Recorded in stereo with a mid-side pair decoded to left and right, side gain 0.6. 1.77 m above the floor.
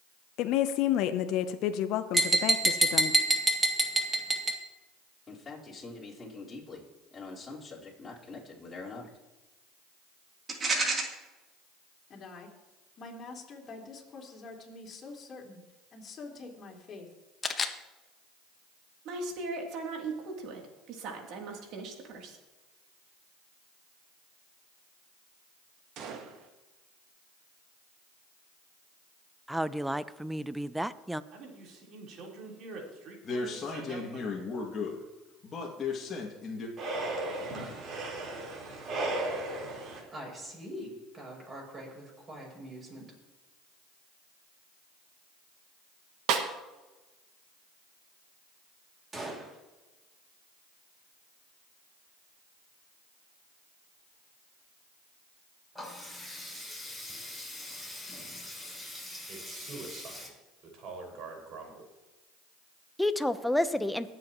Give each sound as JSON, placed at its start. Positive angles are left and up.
{"t": 0.4, "sound": "a woman speaking", "azimuth_deg": 65, "distance_m": 0.7}
{"t": 2.1, "sound": "tapping", "azimuth_deg": -15, "distance_m": 2.0}
{"t": 5.3, "sound": "a man speaking", "azimuth_deg": 25, "distance_m": 4.5}
{"t": 10.5, "sound": "a rattle", "azimuth_deg": -35, "distance_m": 3.0}
{"t": 12.1, "sound": "a woman speaking", "azimuth_deg": 35, "distance_m": 3.5}
{"t": 17.4, "sound": "a camera shutter", "azimuth_deg": 25, "distance_m": 1.2}
{"t": 19.1, "sound": "a woman speaking", "azimuth_deg": -65, "distance_m": 3.0}
{"t": 26.0, "sound": "a gunshot", "azimuth_deg": -60, "distance_m": 1.5}
{"t": 29.5, "sound": "a woman speaking", "azimuth_deg": -5, "distance_m": 0.6}
{"t": 31.3, "sound": "a man speaking", "azimuth_deg": -60, "distance_m": 4.0}
{"t": 33.2, "sound": "a man speaking", "azimuth_deg": 35, "distance_m": 2.0}
{"t": 36.8, "sound": "breathing", "azimuth_deg": -45, "distance_m": 4.0}
{"t": 40.1, "sound": "a woman speaking", "azimuth_deg": -25, "distance_m": 7.0}
{"t": 46.3, "sound": "a snare drum", "azimuth_deg": -65, "distance_m": 1.7}
{"t": 49.1, "sound": "a gunshot", "azimuth_deg": -25, "distance_m": 2.5}
{"t": 55.8, "sound": "a running tap", "azimuth_deg": -5, "distance_m": 7.5}
{"t": 59.3, "sound": "a man speaking", "azimuth_deg": -55, "distance_m": 5.5}
{"t": 63.0, "sound": "a woman speaking", "azimuth_deg": 5, "distance_m": 0.8}